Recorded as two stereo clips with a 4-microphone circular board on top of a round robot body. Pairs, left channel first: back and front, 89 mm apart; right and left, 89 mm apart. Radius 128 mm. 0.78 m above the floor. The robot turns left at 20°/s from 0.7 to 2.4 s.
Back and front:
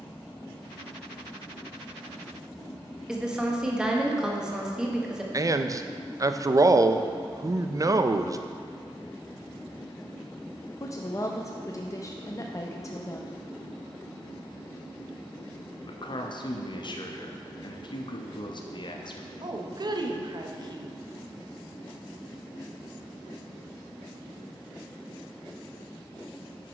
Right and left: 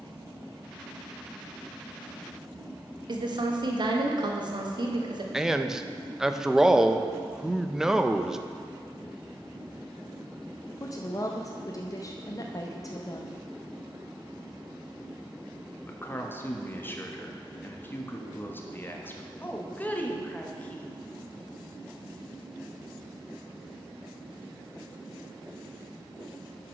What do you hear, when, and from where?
3.1 s a woman speaking: 80° left, 1.5 m
5.3 s a man speaking: 10° left, 0.7 m
10.8 s a woman speaking: 135° right, 0.7 m
15.9 s a man speaking: 155° right, 1.2 m
19.4 s a woman speaking: 25° right, 1.2 m